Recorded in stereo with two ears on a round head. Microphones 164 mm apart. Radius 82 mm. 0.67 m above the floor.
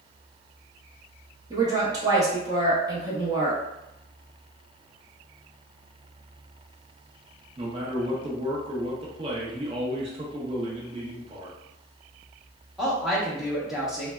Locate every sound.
1.5 s a woman speaking: 20° right (ahead or behind), 0.8 m
7.6 s a man speaking: 30° right (ahead or behind), 0.8 m
12.8 s a woman speaking: centre (ahead or behind), 0.9 m